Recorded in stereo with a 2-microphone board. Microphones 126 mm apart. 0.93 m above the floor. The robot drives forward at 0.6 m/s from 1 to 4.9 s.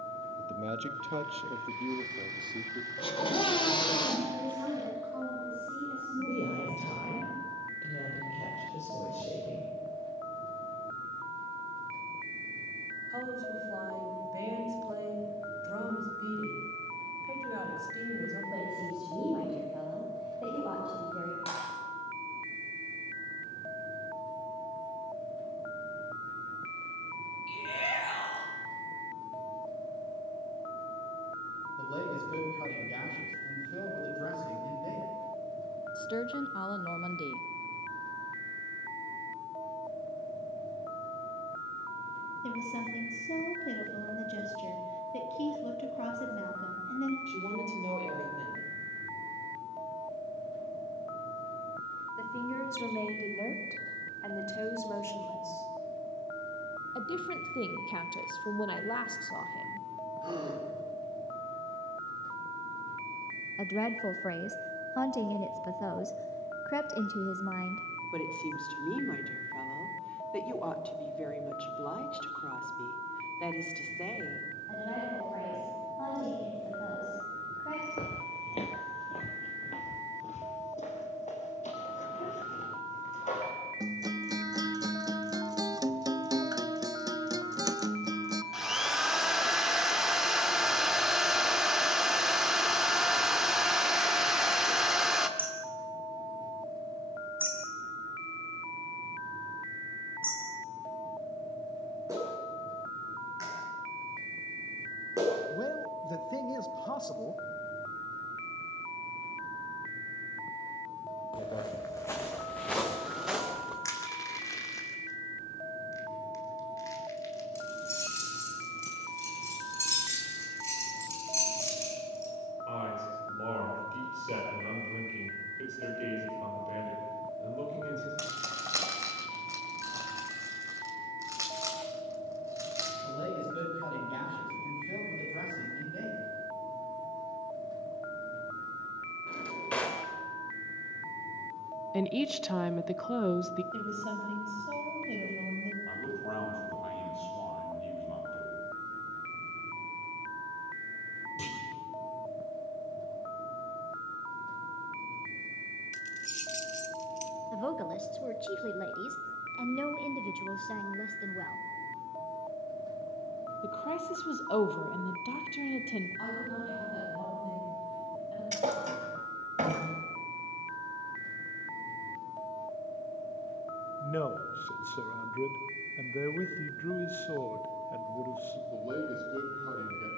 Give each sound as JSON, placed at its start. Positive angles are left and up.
{"t": 0.4, "sound": "a man speaking", "side_deg": -65, "distance_m": 1.1}
{"t": 3.0, "sound": "a scream", "side_deg": 45, "distance_m": 2.5}
{"t": 4.3, "sound": "a woman speaking", "side_deg": -15, "distance_m": 9.5}
{"t": 6.2, "sound": "a woman speaking", "side_deg": 65, "distance_m": 4.0}
{"t": 13.1, "sound": "a woman speaking", "side_deg": -25, "distance_m": 4.5}
{"t": 18.5, "sound": "a woman speaking", "side_deg": -10, "distance_m": 5.0}
{"t": 21.5, "sound": "breaking glass", "side_deg": 50, "distance_m": 6.5}
{"t": 27.5, "sound": "a shout", "side_deg": 50, "distance_m": 5.5}
{"t": 31.8, "sound": "a man speaking", "side_deg": 40, "distance_m": 4.5}
{"t": 36.0, "sound": "a woman speaking", "side_deg": 40, "distance_m": 0.7}
{"t": 42.4, "sound": "a woman speaking", "side_deg": 70, "distance_m": 2.0}
{"t": 47.3, "sound": "a woman speaking", "side_deg": -65, "distance_m": 4.0}
{"t": 52.2, "sound": "a woman speaking", "side_deg": 20, "distance_m": 2.0}
{"t": 57.0, "sound": "a woman speaking", "side_deg": 40, "distance_m": 1.2}
{"t": 60.2, "sound": "a gasp", "side_deg": -40, "distance_m": 3.0}
{"t": 63.6, "sound": "a woman speaking", "side_deg": 25, "distance_m": 0.6}
{"t": 68.1, "sound": "a woman speaking", "side_deg": 10, "distance_m": 1.9}
{"t": 74.7, "sound": "a woman speaking", "side_deg": 30, "distance_m": 7.0}
{"t": 78.0, "sound": "footsteps", "side_deg": 50, "distance_m": 1.3}
{"t": 83.8, "sound": "a guitar", "side_deg": -30, "distance_m": 0.6}
{"t": 88.5, "sound": "a drill", "side_deg": -5, "distance_m": 1.5}
{"t": 95.4, "sound": "hammering", "side_deg": -15, "distance_m": 3.0}
{"t": 102.1, "sound": "a clap", "side_deg": -25, "distance_m": 8.5}
{"t": 105.5, "sound": "a man speaking", "side_deg": 35, "distance_m": 1.1}
{"t": 111.3, "sound": "footsteps", "side_deg": 45, "distance_m": 3.0}
{"t": 113.8, "sound": "crushing", "side_deg": 25, "distance_m": 2.5}
{"t": 117.5, "sound": "keys jangling", "side_deg": 20, "distance_m": 5.0}
{"t": 122.7, "sound": "a man speaking", "side_deg": -80, "distance_m": 4.5}
{"t": 128.2, "sound": "keys jangling", "side_deg": -25, "distance_m": 3.0}
{"t": 133.0, "sound": "a man speaking", "side_deg": 45, "distance_m": 6.5}
{"t": 139.3, "sound": "a drawer", "side_deg": 10, "distance_m": 2.5}
{"t": 141.9, "sound": "a woman speaking", "side_deg": 0, "distance_m": 0.6}
{"t": 143.7, "sound": "a woman speaking", "side_deg": -60, "distance_m": 4.5}
{"t": 145.9, "sound": "a man speaking", "side_deg": 55, "distance_m": 7.0}
{"t": 151.4, "sound": "a clunk", "side_deg": 65, "distance_m": 3.5}
{"t": 155.9, "sound": "keys jangling", "side_deg": 85, "distance_m": 1.1}
{"t": 157.5, "sound": "a woman speaking", "side_deg": 10, "distance_m": 0.9}
{"t": 163.6, "sound": "a woman speaking", "side_deg": 55, "distance_m": 1.2}
{"t": 166.2, "sound": "a woman speaking", "side_deg": 45, "distance_m": 8.5}
{"t": 168.5, "sound": "a thud", "side_deg": -80, "distance_m": 2.0}
{"t": 174.0, "sound": "a man speaking", "side_deg": 15, "distance_m": 0.9}
{"t": 178.7, "sound": "a man speaking", "side_deg": -40, "distance_m": 3.0}